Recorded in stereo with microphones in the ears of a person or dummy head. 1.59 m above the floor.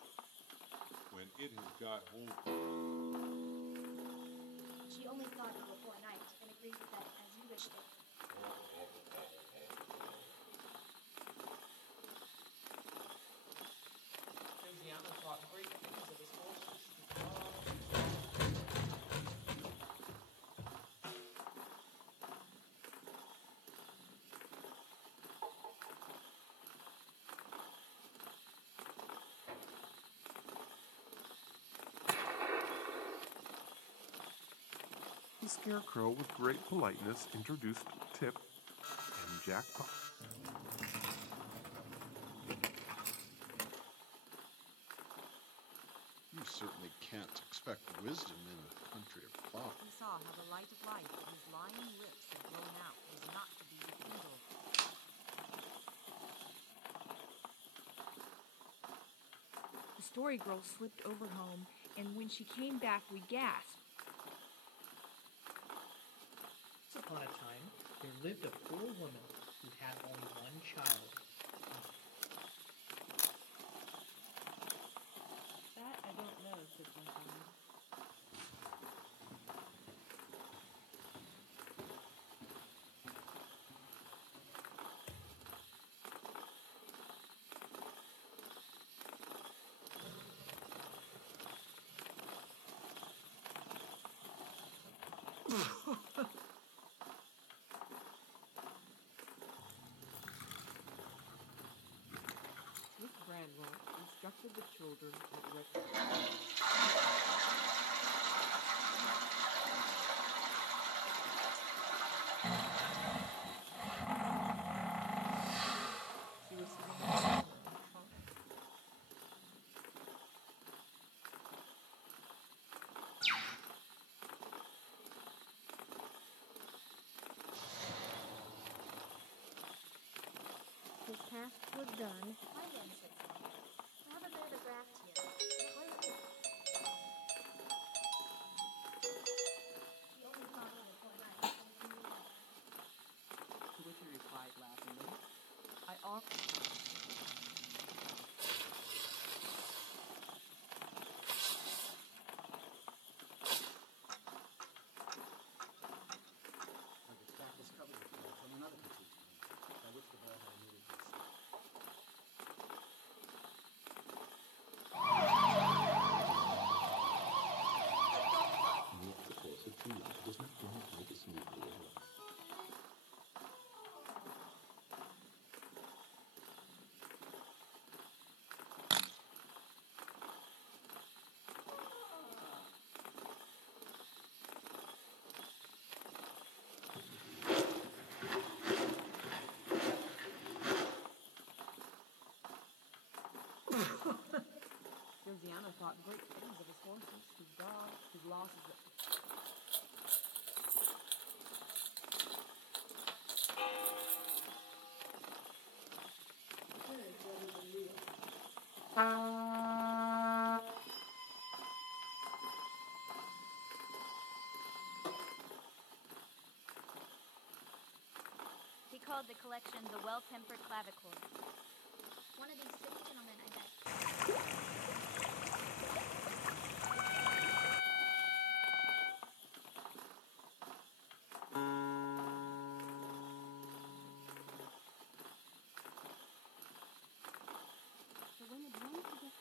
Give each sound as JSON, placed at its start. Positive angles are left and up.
{"t": 1.1, "sound": "a man speaking", "side_deg": -20, "distance_m": 2.0}
{"t": 2.5, "sound": "a guitar", "side_deg": -30, "distance_m": 2.0}
{"t": 4.9, "sound": "a woman speaking", "side_deg": -35, "distance_m": 5.0}
{"t": 8.3, "sound": "laughter", "side_deg": -70, "distance_m": 5.5}
{"t": 14.6, "sound": "a woman speaking", "side_deg": 0, "distance_m": 9.0}
{"t": 17.1, "sound": "a rattle", "side_deg": 65, "distance_m": 8.0}
{"t": 19.6, "sound": "running footsteps", "side_deg": 45, "distance_m": 3.0}
{"t": 21.0, "sound": "a snare drum", "side_deg": 10, "distance_m": 1.8}
{"t": 25.4, "sound": "tapping", "side_deg": -40, "distance_m": 2.0}
{"t": 29.5, "sound": "hammering", "side_deg": -15, "distance_m": 7.0}
{"t": 32.1, "sound": "a gunshot", "side_deg": -20, "distance_m": 1.4}
{"t": 35.4, "sound": "a man speaking", "side_deg": 60, "distance_m": 0.8}
{"t": 38.8, "sound": "an alarm", "side_deg": 55, "distance_m": 5.0}
{"t": 40.2, "sound": "a dropped coin", "side_deg": -10, "distance_m": 4.5}
{"t": 46.3, "sound": "a man speaking", "side_deg": 0, "distance_m": 1.1}
{"t": 49.8, "sound": "a woman speaking", "side_deg": -85, "distance_m": 0.8}
{"t": 54.7, "sound": "a clap", "side_deg": -45, "distance_m": 1.2}
{"t": 60.0, "sound": "a woman speaking", "side_deg": 55, "distance_m": 0.7}
{"t": 66.9, "sound": "a man speaking", "side_deg": 50, "distance_m": 2.5}
{"t": 70.8, "sound": "a camera shutter", "side_deg": 15, "distance_m": 0.5}
{"t": 75.8, "sound": "a woman speaking", "side_deg": 40, "distance_m": 2.5}
{"t": 78.1, "sound": "footsteps", "side_deg": -35, "distance_m": 4.0}
{"t": 85.1, "sound": "a thud", "side_deg": 45, "distance_m": 1.9}
{"t": 90.0, "sound": "a crack", "side_deg": -75, "distance_m": 4.0}
{"t": 95.5, "sound": "a giggle", "side_deg": -75, "distance_m": 0.5}
{"t": 99.6, "sound": "a dropped coin", "side_deg": 75, "distance_m": 5.0}
{"t": 103.0, "sound": "a woman speaking", "side_deg": 40, "distance_m": 0.8}
{"t": 105.7, "sound": "a toilet flushing", "side_deg": -35, "distance_m": 4.0}
{"t": 112.4, "sound": "snoring", "side_deg": 0, "distance_m": 0.9}
{"t": 116.4, "sound": "a woman speaking", "side_deg": -45, "distance_m": 1.8}
{"t": 118.1, "sound": "breathing", "side_deg": -65, "distance_m": 2.5}
{"t": 123.2, "sound": "a bird", "side_deg": 5, "distance_m": 3.5}
{"t": 127.5, "sound": "a whoosh", "side_deg": -30, "distance_m": 9.0}
{"t": 131.1, "sound": "a woman speaking", "side_deg": -10, "distance_m": 0.9}
{"t": 132.5, "sound": "a woman speaking", "side_deg": -75, "distance_m": 4.5}
{"t": 135.2, "sound": "a doorbell", "side_deg": -40, "distance_m": 1.0}
{"t": 140.1, "sound": "a woman speaking", "side_deg": 75, "distance_m": 6.0}
{"t": 141.4, "sound": "dishes clattering", "side_deg": 35, "distance_m": 1.1}
{"t": 143.8, "sound": "a woman speaking", "side_deg": -15, "distance_m": 1.1}
{"t": 146.3, "sound": "frying", "side_deg": -60, "distance_m": 4.5}
{"t": 148.4, "sound": "tearing paper", "side_deg": -25, "distance_m": 2.5}
{"t": 154.1, "sound": "ticking", "side_deg": -85, "distance_m": 3.0}
{"t": 157.1, "sound": "a man speaking", "side_deg": -60, "distance_m": 4.0}
{"t": 161.5, "sound": "tapping", "side_deg": -35, "distance_m": 1.0}
{"t": 164.9, "sound": "a siren", "side_deg": 20, "distance_m": 2.5}
{"t": 168.9, "sound": "a man speaking", "side_deg": -30, "distance_m": 4.0}
{"t": 172.0, "sound": "a ringtone", "side_deg": 10, "distance_m": 9.5}
{"t": 173.4, "sound": "a squeak", "side_deg": 25, "distance_m": 8.0}
{"t": 178.9, "sound": "a camera shutter", "side_deg": -30, "distance_m": 0.6}
{"t": 181.7, "sound": "a squeak", "side_deg": 35, "distance_m": 2.0}
{"t": 186.9, "sound": "a drawer", "side_deg": -5, "distance_m": 8.0}
{"t": 193.7, "sound": "a giggle", "side_deg": -60, "distance_m": 1.7}
{"t": 195.2, "sound": "a woman speaking", "side_deg": 80, "distance_m": 1.4}
{"t": 199.0, "sound": "keys jangling", "side_deg": -10, "distance_m": 0.6}
{"t": 203.6, "sound": "a bell", "side_deg": 35, "distance_m": 0.6}
{"t": 206.8, "sound": "a woman speaking", "side_deg": 35, "distance_m": 7.5}
{"t": 209.0, "sound": "a trumpet", "side_deg": 25, "distance_m": 2.0}
{"t": 210.7, "sound": "a violin", "side_deg": 15, "distance_m": 7.0}
{"t": 215.0, "sound": "a thud", "side_deg": 30, "distance_m": 6.5}
{"t": 218.9, "sound": "a woman speaking", "side_deg": -5, "distance_m": 0.7}
{"t": 222.4, "sound": "a woman speaking", "side_deg": -45, "distance_m": 1.7}
{"t": 223.9, "sound": "a bird", "side_deg": 40, "distance_m": 0.6}
{"t": 226.8, "sound": "a trumpet", "side_deg": 50, "distance_m": 0.8}
{"t": 231.6, "sound": "a guitar", "side_deg": 80, "distance_m": 0.5}
{"t": 238.4, "sound": "a woman speaking", "side_deg": 0, "distance_m": 1.1}